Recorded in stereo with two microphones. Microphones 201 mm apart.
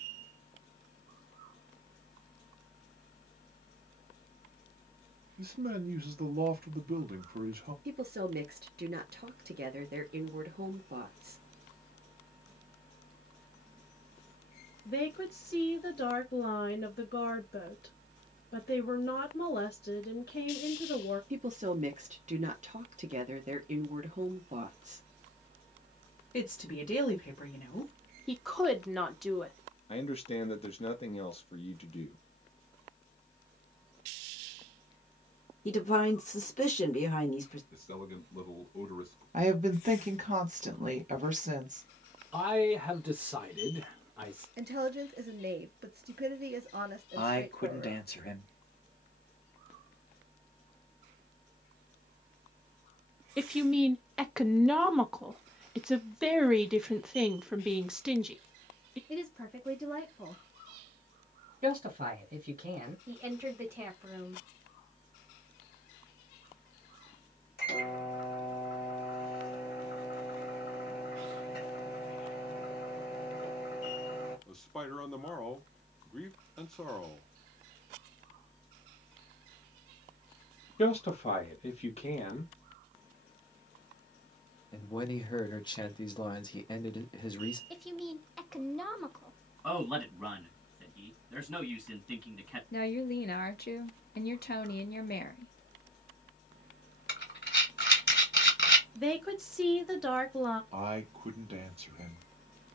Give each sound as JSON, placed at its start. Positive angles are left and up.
{"t": 5.4, "sound": "a man speaking", "side_deg": -50, "distance_m": 0.7}
{"t": 7.8, "sound": "a woman speaking", "side_deg": -55, "distance_m": 0.7}
{"t": 14.8, "sound": "a woman speaking", "side_deg": 50, "distance_m": 0.9}
{"t": 21.3, "sound": "a woman speaking", "side_deg": -40, "distance_m": 0.7}
{"t": 26.3, "sound": "a woman speaking", "side_deg": 40, "distance_m": 0.9}
{"t": 28.3, "sound": "a woman speaking", "side_deg": 0, "distance_m": 0.7}
{"t": 29.9, "sound": "a man speaking", "side_deg": 30, "distance_m": 0.6}
{"t": 35.6, "sound": "a woman speaking", "side_deg": 40, "distance_m": 0.9}
{"t": 37.7, "sound": "a man speaking", "side_deg": 50, "distance_m": 1.4}
{"t": 39.3, "sound": "a woman speaking", "side_deg": -40, "distance_m": 0.9}
{"t": 42.3, "sound": "a man speaking", "side_deg": -10, "distance_m": 0.6}
{"t": 44.6, "sound": "a woman speaking", "side_deg": -55, "distance_m": 0.6}
{"t": 47.1, "sound": "a man speaking", "side_deg": 55, "distance_m": 0.8}
{"t": 53.4, "sound": "a woman speaking", "side_deg": -5, "distance_m": 0.5}
{"t": 59.1, "sound": "a woman speaking", "side_deg": 5, "distance_m": 0.8}
{"t": 61.6, "sound": "a man speaking", "side_deg": -45, "distance_m": 1.2}
{"t": 63.1, "sound": "a woman speaking", "side_deg": -15, "distance_m": 1.3}
{"t": 67.6, "sound": "a microwave", "side_deg": 55, "distance_m": 1.2}
{"t": 74.5, "sound": "a man speaking", "side_deg": 5, "distance_m": 0.7}
{"t": 80.8, "sound": "a man speaking", "side_deg": 35, "distance_m": 1.1}
{"t": 84.7, "sound": "a man speaking", "side_deg": 25, "distance_m": 0.5}
{"t": 87.7, "sound": "a woman speaking", "side_deg": 0, "distance_m": 0.6}
{"t": 89.6, "sound": "a man speaking", "side_deg": -5, "distance_m": 1.5}
{"t": 92.7, "sound": "a woman speaking", "side_deg": 55, "distance_m": 0.6}
{"t": 97.1, "sound": "breathing", "side_deg": 55, "distance_m": 1.3}
{"t": 99.0, "sound": "a woman speaking", "side_deg": 0, "distance_m": 0.8}
{"t": 100.7, "sound": "a man speaking", "side_deg": -30, "distance_m": 0.7}